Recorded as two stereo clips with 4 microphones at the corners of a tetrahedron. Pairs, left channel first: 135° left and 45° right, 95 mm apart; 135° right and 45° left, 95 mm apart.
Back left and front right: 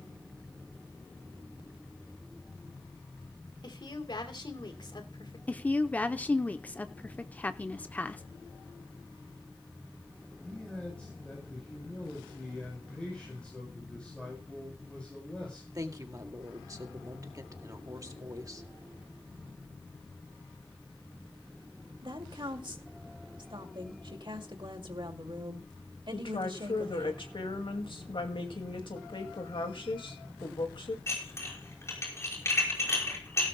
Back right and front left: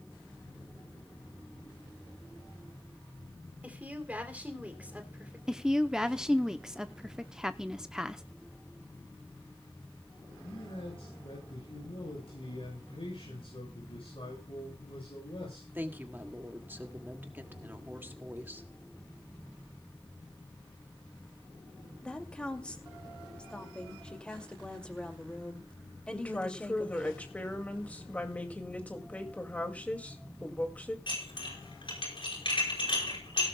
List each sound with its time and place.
3.6 s a woman speaking: 120° left, 2.5 m
5.5 s a woman speaking: 120° left, 0.7 m
10.4 s a man speaking: 145° right, 6 m
15.8 s a woman speaking: 15° right, 1.7 m
22.0 s a woman speaking: 55° right, 2 m
26.1 s a woman speaking: 150° left, 2 m
31.1 s dishes clattering: 165° right, 5.5 m